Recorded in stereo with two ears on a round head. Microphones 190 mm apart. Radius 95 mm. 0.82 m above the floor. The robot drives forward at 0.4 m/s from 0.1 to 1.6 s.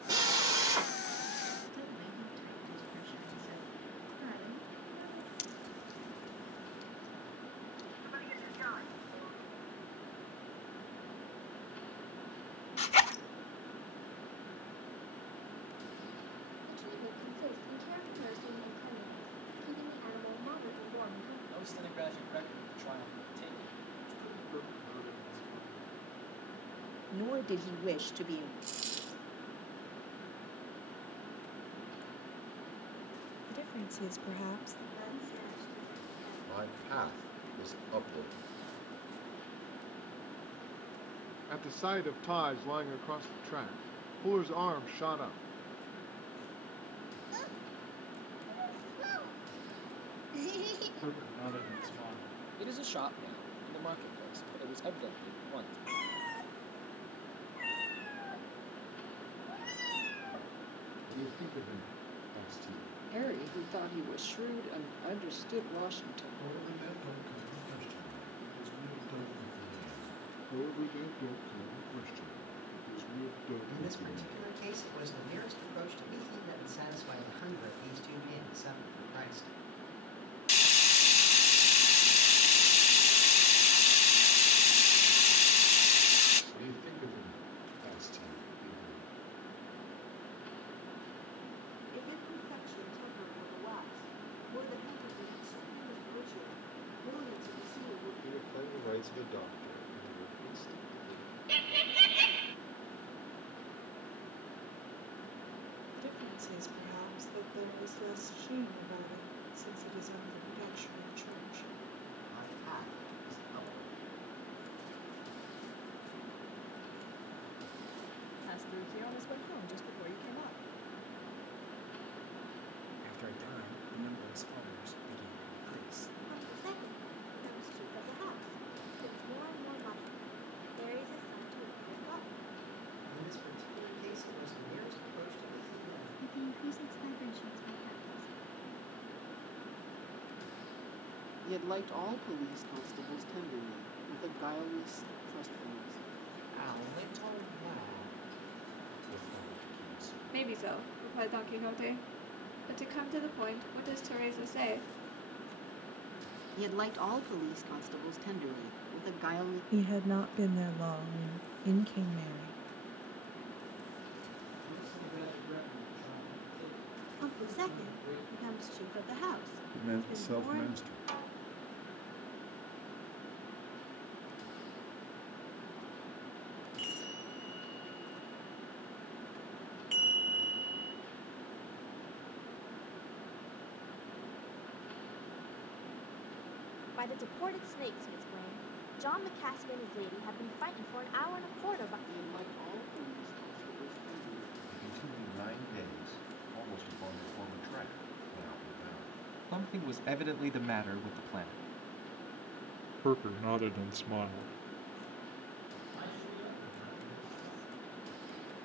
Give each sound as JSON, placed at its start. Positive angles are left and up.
{"t": 0.1, "sound": "a drill", "side_deg": -20, "distance_m": 2.0}
{"t": 1.7, "sound": "a woman speaking", "side_deg": -70, "distance_m": 5.5}
{"t": 5.4, "sound": "a pop", "side_deg": 50, "distance_m": 4.0}
{"t": 8.0, "sound": "a man speaking", "side_deg": -75, "distance_m": 4.0}
{"t": 12.8, "sound": "a zipper", "side_deg": 30, "distance_m": 1.1}
{"t": 16.7, "sound": "a woman speaking", "side_deg": -60, "distance_m": 5.0}
{"t": 21.5, "sound": "a man speaking", "side_deg": -55, "distance_m": 4.0}
{"t": 24.5, "sound": "a man speaking", "side_deg": -15, "distance_m": 7.5}
{"t": 27.1, "sound": "a woman speaking", "side_deg": -20, "distance_m": 1.1}
{"t": 28.6, "sound": "a dropped coin", "side_deg": -65, "distance_m": 1.7}
{"t": 33.5, "sound": "a woman speaking", "side_deg": 30, "distance_m": 0.5}
{"t": 34.9, "sound": "a woman speaking", "side_deg": 20, "distance_m": 5.5}
{"t": 36.5, "sound": "a man speaking", "side_deg": -55, "distance_m": 1.3}
{"t": 41.5, "sound": "a man speaking", "side_deg": -5, "distance_m": 0.6}
{"t": 47.3, "sound": "a child speaking", "side_deg": -40, "distance_m": 0.6}
{"t": 51.0, "sound": "a man speaking", "side_deg": 5, "distance_m": 5.0}
{"t": 52.6, "sound": "a man speaking", "side_deg": -25, "distance_m": 0.7}
{"t": 55.9, "sound": "a cat meowing", "side_deg": 5, "distance_m": 3.5}
{"t": 61.1, "sound": "a man speaking", "side_deg": -55, "distance_m": 1.9}
{"t": 63.1, "sound": "a woman speaking", "side_deg": -35, "distance_m": 1.8}
{"t": 66.4, "sound": "a man speaking", "side_deg": -80, "distance_m": 6.0}
{"t": 70.5, "sound": "a man speaking", "side_deg": 45, "distance_m": 1.6}
{"t": 73.7, "sound": "a man speaking", "side_deg": -80, "distance_m": 5.0}
{"t": 80.5, "sound": "frying", "side_deg": 30, "distance_m": 1.1}
{"t": 86.5, "sound": "a man speaking", "side_deg": -40, "distance_m": 3.5}
{"t": 91.9, "sound": "a woman speaking", "side_deg": -20, "distance_m": 7.0}
{"t": 98.2, "sound": "a man speaking", "side_deg": 25, "distance_m": 3.0}
{"t": 101.5, "sound": "laughter", "side_deg": -45, "distance_m": 0.8}
{"t": 106.0, "sound": "a woman speaking", "side_deg": -60, "distance_m": 4.0}
{"t": 112.3, "sound": "a man speaking", "side_deg": -85, "distance_m": 9.5}
{"t": 118.5, "sound": "a woman speaking", "side_deg": 40, "distance_m": 0.7}
{"t": 123.0, "sound": "a man speaking", "side_deg": -60, "distance_m": 1.6}
{"t": 126.3, "sound": "a woman speaking", "side_deg": -65, "distance_m": 2.5}
{"t": 133.1, "sound": "a man speaking", "side_deg": -85, "distance_m": 10.0}
{"t": 136.2, "sound": "a woman speaking", "side_deg": 50, "distance_m": 1.3}
{"t": 141.4, "sound": "a man speaking", "side_deg": -20, "distance_m": 1.3}
{"t": 146.5, "sound": "a man speaking", "side_deg": -60, "distance_m": 4.0}
{"t": 150.3, "sound": "a woman speaking", "side_deg": -40, "distance_m": 1.8}
{"t": 156.6, "sound": "a man speaking", "side_deg": -60, "distance_m": 0.8}
{"t": 159.7, "sound": "a woman speaking", "side_deg": -25, "distance_m": 0.6}
{"t": 164.7, "sound": "a man speaking", "side_deg": -75, "distance_m": 9.0}
{"t": 167.2, "sound": "a woman speaking", "side_deg": -65, "distance_m": 1.2}
{"t": 169.7, "sound": "a man speaking", "side_deg": -40, "distance_m": 1.4}
{"t": 171.1, "sound": "a snare drum", "side_deg": -60, "distance_m": 1.8}
{"t": 176.8, "sound": "a chime", "side_deg": 0, "distance_m": 4.0}
{"t": 187.0, "sound": "a woman speaking", "side_deg": 15, "distance_m": 0.7}
{"t": 192.1, "sound": "a man speaking", "side_deg": -20, "distance_m": 7.0}
{"t": 194.7, "sound": "a man speaking", "side_deg": 10, "distance_m": 4.5}
{"t": 199.5, "sound": "a man speaking", "side_deg": -35, "distance_m": 0.7}
{"t": 203.0, "sound": "a man speaking", "side_deg": -30, "distance_m": 0.6}
{"t": 205.9, "sound": "a man speaking", "side_deg": -85, "distance_m": 9.5}